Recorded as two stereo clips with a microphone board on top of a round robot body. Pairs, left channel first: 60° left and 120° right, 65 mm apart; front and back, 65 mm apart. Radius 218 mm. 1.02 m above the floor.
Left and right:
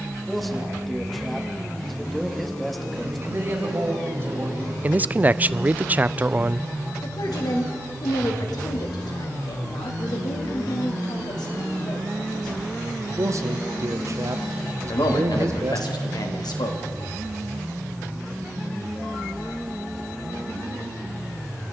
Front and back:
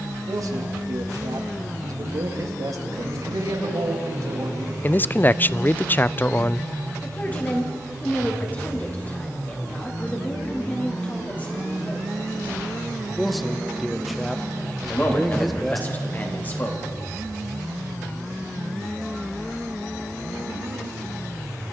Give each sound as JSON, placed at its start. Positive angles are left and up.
{"t": 0.3, "sound": "a man speaking", "azimuth_deg": 150, "distance_m": 2.0}
{"t": 3.0, "sound": "a man speaking", "azimuth_deg": -170, "distance_m": 6.5}
{"t": 4.8, "sound": "a man speaking", "azimuth_deg": -60, "distance_m": 0.5}
{"t": 7.0, "sound": "a woman speaking", "azimuth_deg": 65, "distance_m": 2.5}
{"t": 13.2, "sound": "a man speaking", "azimuth_deg": -90, "distance_m": 1.5}
{"t": 14.9, "sound": "a man speaking", "azimuth_deg": 60, "distance_m": 2.0}